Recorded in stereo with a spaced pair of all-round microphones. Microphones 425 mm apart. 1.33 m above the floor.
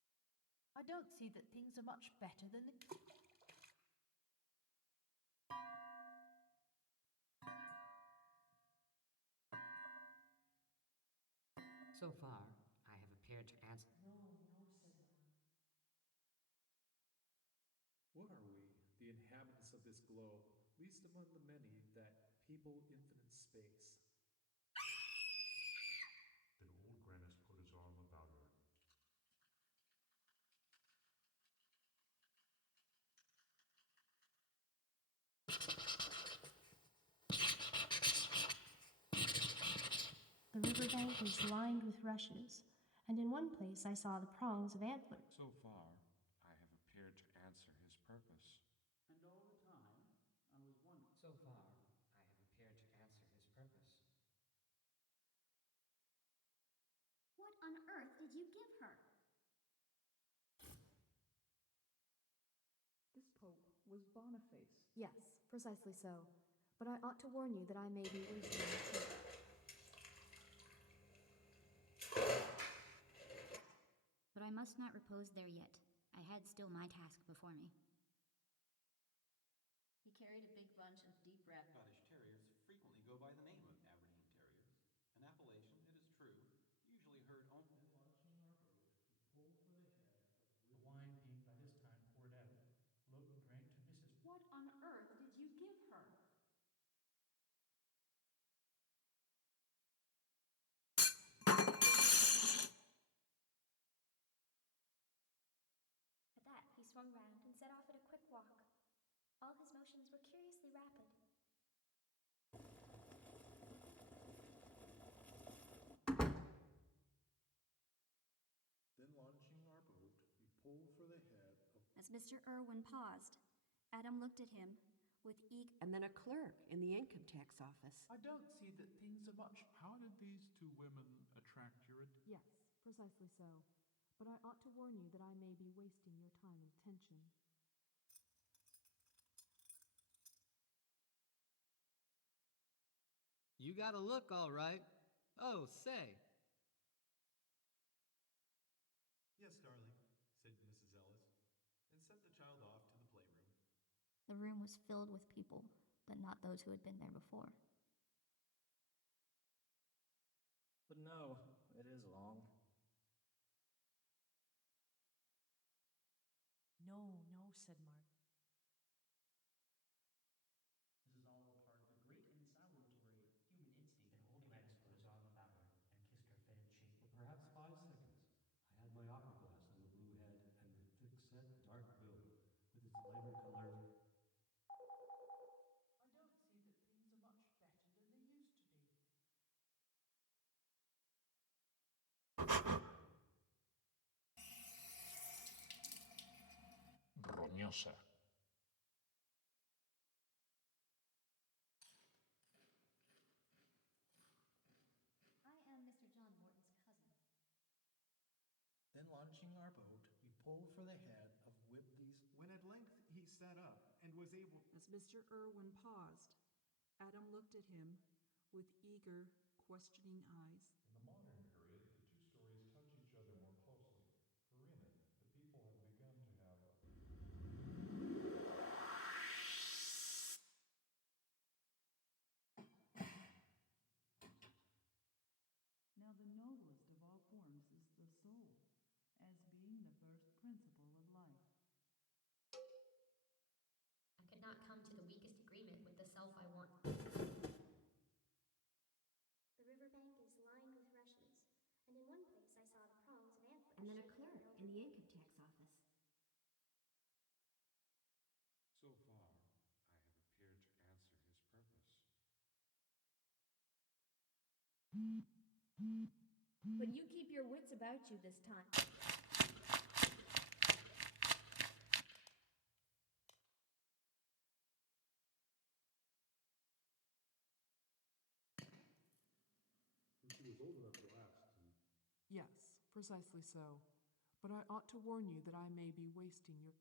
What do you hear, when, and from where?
0.8 s a woman speaking: 75° left (ahead or behind), 1.0 m
2.8 s a splash: 20° right (ahead or behind), 1.1 m
5.5 s a clunk: 55° right (ahead or behind), 0.7 m
11.9 s a man speaking: 40° right (ahead or behind), 1.6 m
13.9 s a woman speaking: 85° left, 9 m
18.1 s a man speaking: 20° right (ahead or behind), 2.5 m
24.8 s a scream: 15° left (ahead or behind), 5 m
26.6 s a man speaking: 40° left (ahead or behind), 4.5 m
28.8 s keys jangling: 20° left (ahead or behind), 8.5 m
35.5 s writing: 10° left (ahead or behind), 1.2 m
40.5 s a woman speaking: centre (ahead or behind), 1.3 m
45.3 s a man speaking: 80° left, 1.4 m
49.1 s a man speaking: 30° left (ahead or behind), 3.5 m
51.2 s a man speaking: 25° left (ahead or behind), 7 m
57.4 s a woman speaking: 25° left (ahead or behind), 3 m
60.6 s tearing paper: 50° left (ahead or behind), 3 m
63.1 s a woman speaking: 5° left (ahead or behind), 1.6 m
65.0 s a woman speaking: 5° left (ahead or behind), 1.5 m
68.0 s cutlery clinking: 20° left (ahead or behind), 3 m
72.6 s a clap: 55° right (ahead or behind), 1.3 m
74.3 s a woman speaking: 35° right (ahead or behind), 0.8 m
80.0 s a woman speaking: 55° left (ahead or behind), 2.5 m
81.7 s a man speaking: 70° left (ahead or behind), 3.5 m
87.7 s a man speaking: 30° left (ahead or behind), 8.5 m
90.7 s a man speaking: 50° left (ahead or behind), 7 m
94.2 s a woman speaking: 70° left (ahead or behind), 3 m
101.0 s a clunk: 35° left (ahead or behind), 0.5 m
106.4 s a woman speaking: 85° left, 3 m
112.5 s boiling: 5° left (ahead or behind), 1.1 m
116.1 s a door slam: centre (ahead or behind), 1.4 m
119.0 s a man speaking: 5° left (ahead or behind), 3 m
122.0 s a woman speaking: 50° right (ahead or behind), 0.8 m
125.8 s a woman speaking: 65° right (ahead or behind), 0.6 m
128.1 s a woman speaking: 80° left, 2.5 m
129.7 s a man speaking: 50° left (ahead or behind), 1.7 m
132.3 s a woman speaking: 45° left (ahead or behind), 0.6 m
138.1 s keys jangling: 40° right (ahead or behind), 1.8 m
143.6 s a man speaking: 40° left (ahead or behind), 0.5 m
149.4 s a man speaking: 35° right (ahead or behind), 3.5 m
154.3 s a woman speaking: 45° left (ahead or behind), 0.7 m
160.9 s a man speaking: 5° left (ahead or behind), 2.5 m
166.8 s a woman speaking: centre (ahead or behind), 1.2 m
171.1 s a woman speaking: 40° left (ahead or behind), 8 m
174.1 s a man speaking: 60° left (ahead or behind), 9 m
177.0 s a man speaking: 10° left (ahead or behind), 9.5 m
182.9 s a phone ringing: 35° right (ahead or behind), 4 m
186.0 s a woman speaking: 50° left (ahead or behind), 7.5 m
192.4 s breathing: 55° right (ahead or behind), 0.9 m
194.4 s a running tap: 55° left (ahead or behind), 1.2 m
197.2 s a man speaking: 55° left (ahead or behind), 0.8 m
201.8 s chewing: 85° left, 7 m
205.4 s a woman speaking: 75° left (ahead or behind), 3 m
208.9 s a man speaking: 85° left, 2.5 m
212.3 s a man speaking: 40° right (ahead or behind), 1.9 m
214.7 s a woman speaking: 40° right (ahead or behind), 0.6 m
220.8 s a man speaking: 50° left (ahead or behind), 6.5 m
226.8 s a whoosh: 30° left (ahead or behind), 1.2 m
232.6 s a cupboard door: 20° left (ahead or behind), 1.5 m
236.0 s a woman speaking: 55° left (ahead or behind), 1.6 m
242.5 s a cowbell: centre (ahead or behind), 1.6 m
244.2 s a woman speaking: 35° left (ahead or behind), 4.5 m
246.8 s crumpling: 30° left (ahead or behind), 1.7 m
249.6 s a woman speaking: 20° right (ahead or behind), 4.5 m
253.8 s a woman speaking: 50° right (ahead or behind), 2 m
258.8 s a man speaking: 25° left (ahead or behind), 3.5 m
264.9 s a phone buzzing: 5° right (ahead or behind), 0.7 m
266.8 s a woman speaking: 20° left (ahead or behind), 2 m
268.7 s crumpling: 60° right (ahead or behind), 0.6 m
272.1 s a crack: 15° left (ahead or behind), 1.6 m
278.6 s chopping: 30° left (ahead or behind), 3.5 m
280.2 s a man speaking: 20° right (ahead or behind), 3.5 m
282.3 s a woman speaking: 50° left (ahead or behind), 0.7 m